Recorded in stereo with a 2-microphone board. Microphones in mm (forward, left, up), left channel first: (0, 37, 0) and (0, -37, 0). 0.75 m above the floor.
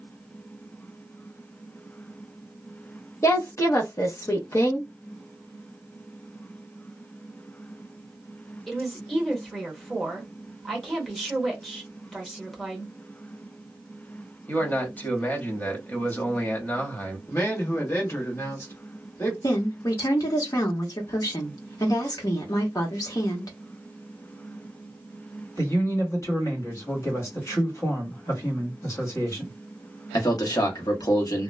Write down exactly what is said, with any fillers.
Yes, give us this, sweet thing. It was either three or four. I can't be sure which, Darcy replied. You are not to imagine that it was only at Nauheim. The man who had entered announced, they... Then return to this realm with your potion, and ask me at my father's hand. The union of the two remainders will give us the true form of human association. I felt a shock of repulsion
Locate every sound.
3.2 s a woman speaking: 45° left (ahead or behind), 0.5 m
8.7 s a woman speaking: centre (ahead or behind), 1.2 m
14.5 s a man speaking: 25° left (ahead or behind), 1.0 m
17.3 s a man speaking: 35° left (ahead or behind), 1.2 m
19.4 s a woman speaking: 55° left (ahead or behind), 1.0 m
25.6 s a man speaking: 50° left (ahead or behind), 1.5 m
30.1 s a man speaking: 55° left (ahead or behind), 1.1 m